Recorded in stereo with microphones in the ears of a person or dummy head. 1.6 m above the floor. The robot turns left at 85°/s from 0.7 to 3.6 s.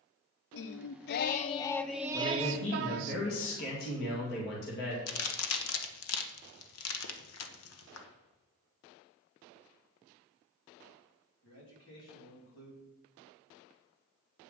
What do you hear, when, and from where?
0.5 s singing: 105° left, 0.6 m; by 3.1 s 105° right, 0.6 m
2.1 s a man speaking: 175° right, 2 m; by 5.0 s 60° left, 2 m
5.1 s a crack: 85° left, 1.1 m
11.4 s a man speaking: 70° left (ahead or behind), 4 m